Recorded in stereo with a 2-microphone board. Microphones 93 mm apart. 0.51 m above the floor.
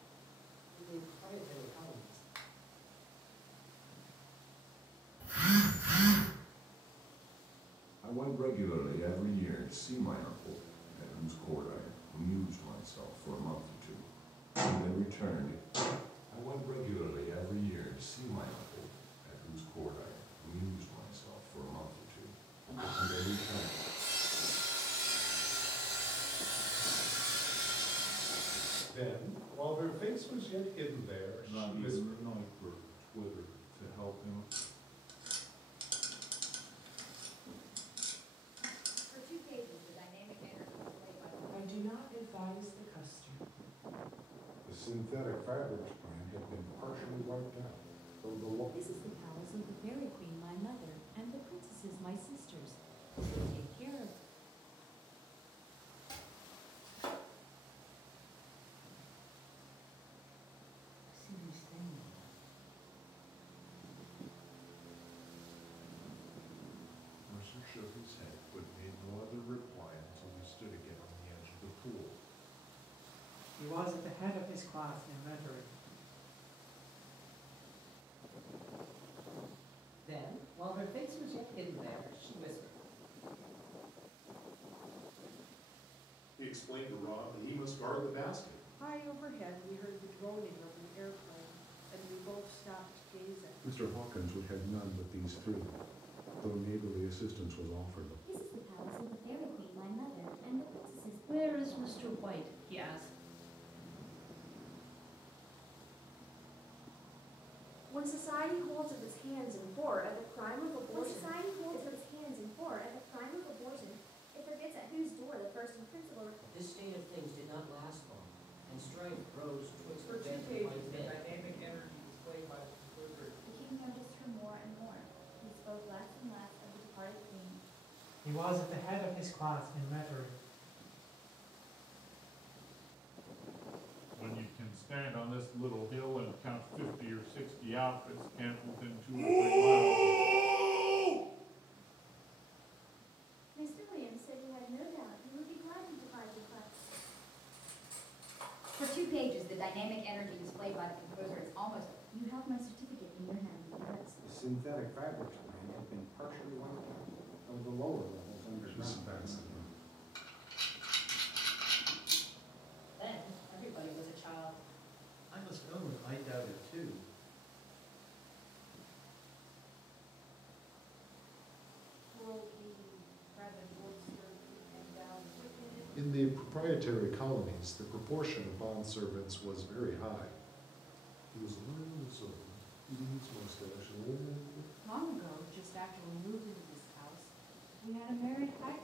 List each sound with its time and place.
0.7 s a man speaking: 20° left (ahead or behind), 1.8 m
2.4 s a finger snap: 20° right (ahead or behind), 0.8 m
5.2 s a phone buzzing: 20° right (ahead or behind), 1.0 m
8.0 s a man speaking: 30° left (ahead or behind), 1.2 m
14.6 s footsteps: 25° right (ahead or behind), 1.2 m; by 16.1 s 70° left (ahead or behind), 1.2 m
16.3 s a man speaking: 30° right (ahead or behind), 2.0 m
22.7 s sawing: 30° right (ahead or behind), 1.1 m
28.9 s a man speaking: 15° left (ahead or behind), 2.0 m
31.4 s a man speaking: 30° left (ahead or behind), 1.4 m
34.5 s tapping: 65° right (ahead or behind), 0.6 m
39.1 s a woman speaking: 15° left (ahead or behind), 1.4 m
41.5 s a woman speaking: 15° right (ahead or behind), 1.6 m
44.7 s a man speaking: 30° right (ahead or behind), 1.1 m
48.7 s a woman speaking: 5° right (ahead or behind), 0.7 m
53.1 s a thud: 50° left (ahead or behind), 1.0 m
56.1 s chopping: 45° left (ahead or behind), 1.0 m
61.1 s a man speaking: 15° right (ahead or behind), 0.9 m
67.3 s a man speaking: 20° left (ahead or behind), 0.6 m
73.6 s a man speaking: 30° right (ahead or behind), 0.7 m
80.0 s a man speaking: 20° right (ahead or behind), 0.9 m
86.4 s a man speaking: 40° left (ahead or behind), 1.3 m
88.8 s a woman speaking: 15° left (ahead or behind), 0.7 m
93.6 s a man speaking: 40° right (ahead or behind), 0.9 m
98.2 s a woman speaking: 35° right (ahead or behind), 1.4 m
101.3 s a woman speaking: 10° right (ahead or behind), 0.8 m
107.9 s a woman speaking: 15° left (ahead or behind), 1.1 m
110.9 s a woman speaking: 25° right (ahead or behind), 1.1 m
116.4 s a man speaking: 40° right (ahead or behind), 1.7 m
120.1 s a woman speaking: 20° right (ahead or behind), 1.8 m
123.5 s a woman speaking: 50° right (ahead or behind), 1.2 m
128.2 s a man speaking: 5° right (ahead or behind), 1.6 m
134.2 s a man speaking: 5° left (ahead or behind), 1.4 m
139.1 s a scream: 10° right (ahead or behind), 0.6 m
143.6 s a woman speaking: 30° left (ahead or behind), 1.1 m
146.7 s cutlery clinking: 65° left (ahead or behind), 1.2 m
148.8 s a woman speaking: 5° left (ahead or behind), 1.0 m
152.1 s a woman speaking: 30° right (ahead or behind), 0.8 m
154.2 s a man speaking: 30° right (ahead or behind), 0.8 m
158.7 s a man speaking: 20° right (ahead or behind), 1.0 m
160.2 s breathing: 45° left (ahead or behind), 0.9 m
163.0 s a woman speaking: 60° left (ahead or behind), 1.3 m
165.3 s a man speaking: centre (ahead or behind), 0.8 m
172.1 s a woman speaking: 5° left (ahead or behind), 0.9 m
175.9 s a man speaking: 5° left (ahead or behind), 0.6 m
181.3 s a man speaking: 30° left (ahead or behind), 0.9 m
184.8 s a woman speaking: 40° right (ahead or behind), 1.8 m